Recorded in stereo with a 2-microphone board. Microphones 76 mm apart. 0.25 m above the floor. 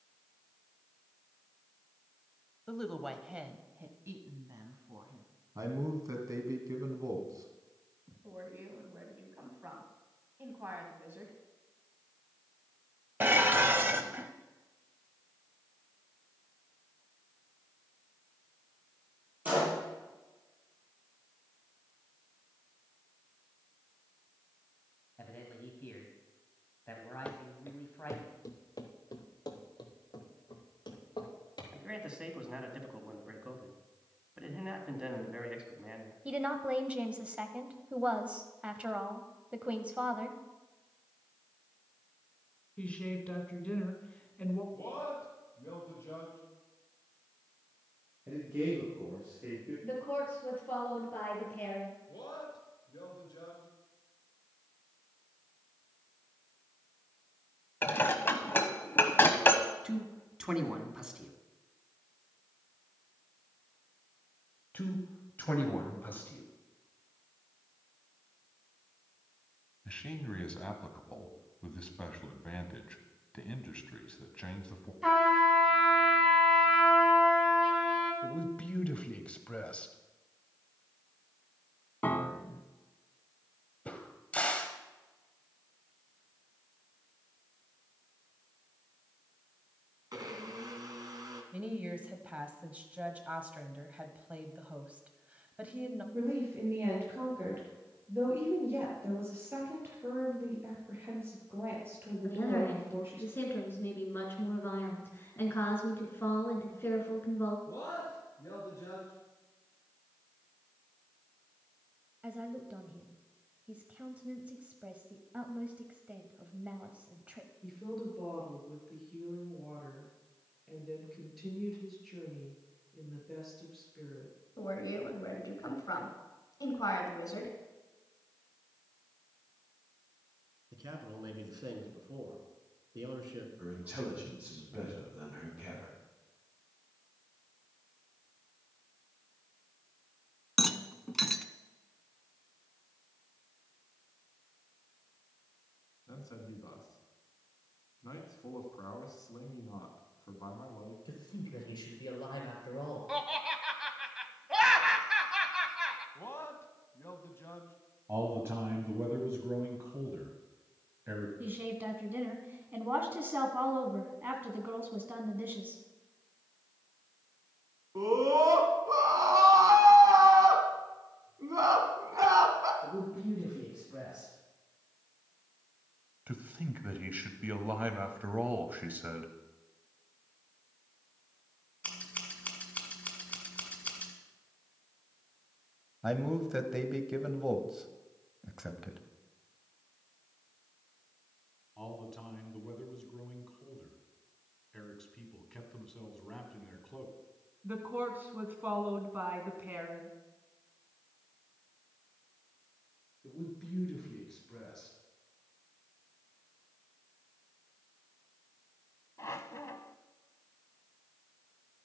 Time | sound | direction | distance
2.7 | a woman speaking | 15° left (ahead or behind) | 1.0 m
5.5 | a man speaking | 50° right (ahead or behind) | 1.7 m
8.2 | a woman speaking | 30° right (ahead or behind) | 2.0 m
13.2 | dishes clattering | 25° right (ahead or behind) | 0.7 m
19.4 | a door slam | 25° right (ahead or behind) | 6 m
25.2 | a man speaking | 25° left (ahead or behind) | 1.8 m
27.2 | running footsteps | 10° left (ahead or behind) | 1.0 m
31.7 | a man speaking | 10° right (ahead or behind) | 1.8 m
36.2 | a woman speaking | 15° right (ahead or behind) | 0.9 m
42.8 | a woman speaking | 20° left (ahead or behind) | 1.8 m
44.7 | a man speaking | 30° left (ahead or behind) | 6 m
48.3 | a man speaking | 30° right (ahead or behind) | 4.5 m
49.8 | a woman speaking | 20° left (ahead or behind) | 4.5 m
52.1 | a man speaking | 70° left (ahead or behind) | 3.5 m
57.8 | dishes clattering | 30° left (ahead or behind) | 1.0 m
59.8 | a man speaking | 10° right (ahead or behind) | 1.7 m
64.7 | a man speaking | 25° left (ahead or behind) | 1.6 m
69.8 | a man speaking | 15° left (ahead or behind) | 1.5 m
75.0 | a trumpet | 5° right (ahead or behind) | 2.5 m
78.2 | a man speaking | 15° left (ahead or behind) | 1.0 m
82.0 | a piano | 25° left (ahead or behind) | 0.8 m
83.8 | a crack | 20° left (ahead or behind) | 1.2 m
90.1 | a blender | 60° right (ahead or behind) | 1.6 m
91.5 | a woman speaking | 20° right (ahead or behind) | 1.3 m
96.1 | a woman speaking | 30° right (ahead or behind) | 4.5 m
102.2 | a woman speaking | 30° left (ahead or behind) | 3.5 m
107.7 | a man speaking | 40° left (ahead or behind) | 4 m
112.2 | a woman speaking | 20° right (ahead or behind) | 1.1 m
117.6 | a woman speaking | centre (ahead or behind) | 4.5 m
124.6 | a woman speaking | 55° left (ahead or behind) | 3 m
130.7 | a man speaking | 60° right (ahead or behind) | 2.5 m
133.6 | a man speaking | 20° right (ahead or behind) | 7.5 m
140.6 | a rattle | 5° left (ahead or behind) | 0.6 m
146.1 | a man speaking | 55° left (ahead or behind) | 1.9 m
151.1 | a man speaking | 75° left (ahead or behind) | 4.5 m
153.1 | laughter | 10° right (ahead or behind) | 1.2 m
156.2 | a man speaking | 35° left (ahead or behind) | 1.4 m
158.1 | a man speaking | 35° right (ahead or behind) | 1.5 m
161.4 | a woman speaking | 30° right (ahead or behind) | 1.8 m
167.9 | a scream | 55° right (ahead or behind) | 2 m
172.8 | a man speaking | 15° right (ahead or behind) | 6 m
176.3 | a man speaking | 25° right (ahead or behind) | 1.0 m
181.8 | scissors | 20° left (ahead or behind) | 1.7 m
186.0 | a man speaking | 5° right (ahead or behind) | 1.0 m
191.8 | a man speaking | 5° left (ahead or behind) | 1.9 m
197.6 | a woman speaking | 25° right (ahead or behind) | 1.9 m
203.2 | a man speaking | 5° left (ahead or behind) | 3.5 m
209.2 | a squeak | 40° left (ahead or behind) | 0.5 m